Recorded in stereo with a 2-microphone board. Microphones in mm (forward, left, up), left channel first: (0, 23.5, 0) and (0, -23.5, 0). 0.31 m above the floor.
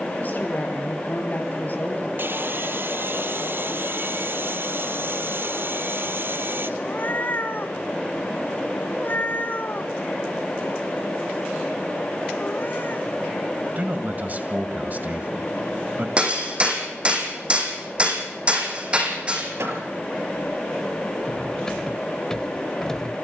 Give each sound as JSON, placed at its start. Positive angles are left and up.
{"t": 0.2, "sound": "a woman speaking", "side_deg": 40, "distance_m": 7.5}
{"t": 2.2, "sound": "sawing", "side_deg": -55, "distance_m": 1.5}
{"t": 6.8, "sound": "a cat meowing", "side_deg": 45, "distance_m": 1.5}
{"t": 13.8, "sound": "a man speaking", "side_deg": -40, "distance_m": 1.9}
{"t": 16.2, "sound": "hammering", "side_deg": -25, "distance_m": 4.5}
{"t": 19.6, "sound": "a door slam", "side_deg": -70, "distance_m": 5.5}
{"t": 21.3, "sound": "cutlery clinking", "side_deg": 15, "distance_m": 0.6}